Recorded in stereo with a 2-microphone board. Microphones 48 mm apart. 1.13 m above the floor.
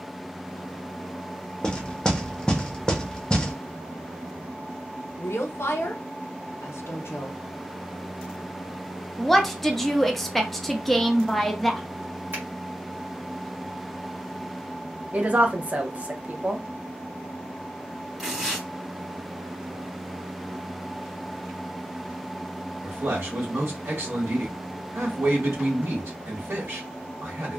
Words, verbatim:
Real fire? asked Dojo. What did you expect to gain by that? It is often so with sick people. The flesh was most excellent eating, halfway between meat and fish. I had it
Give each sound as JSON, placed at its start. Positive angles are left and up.
{"t": 1.6, "sound": "knocking", "side_deg": 15, "distance_m": 0.7}
{"t": 5.2, "sound": "a woman speaking", "side_deg": 60, "distance_m": 0.7}
{"t": 9.2, "sound": "a woman speaking", "side_deg": 5, "distance_m": 0.7}
{"t": 12.3, "sound": "a finger snap", "side_deg": -45, "distance_m": 1.6}
{"t": 15.1, "sound": "a woman speaking", "side_deg": -30, "distance_m": 0.6}
{"t": 18.2, "sound": "tearing paper", "side_deg": -10, "distance_m": 2.0}
{"t": 22.8, "sound": "a man speaking", "side_deg": -50, "distance_m": 1.6}